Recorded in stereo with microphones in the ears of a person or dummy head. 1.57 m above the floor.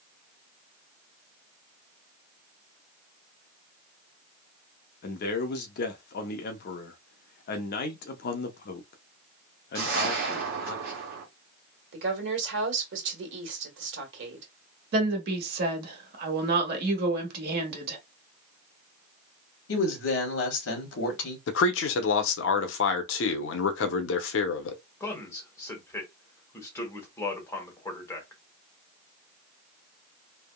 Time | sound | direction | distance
5.0 | a man speaking | 60° left (ahead or behind) | 0.6 m
9.8 | a whoosh | 50° right (ahead or behind) | 0.7 m
11.9 | a woman speaking | 75° right (ahead or behind) | 1.3 m
14.9 | a woman speaking | 60° right (ahead or behind) | 1.2 m
19.7 | a woman speaking | 75° left (ahead or behind) | 1.3 m
21.5 | a man speaking | 75° left (ahead or behind) | 0.8 m
25.0 | a man speaking | 20° left (ahead or behind) | 1.1 m